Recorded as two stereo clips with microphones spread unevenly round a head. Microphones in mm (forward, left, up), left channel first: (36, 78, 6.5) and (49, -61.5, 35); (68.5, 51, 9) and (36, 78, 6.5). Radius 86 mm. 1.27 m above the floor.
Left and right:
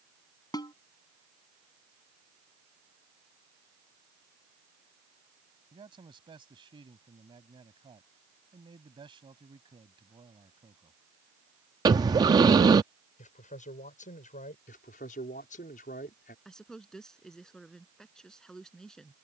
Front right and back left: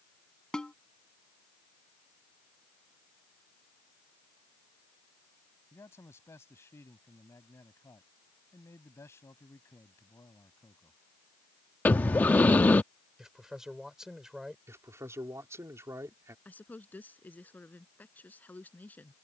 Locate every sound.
0.5 s a snare drum: 30° left
5.7 s a man speaking: 30° right
11.8 s breathing: 55° right
13.2 s a man speaking: 60° left
14.7 s a man speaking: 140° left
16.4 s a woman speaking: 10° left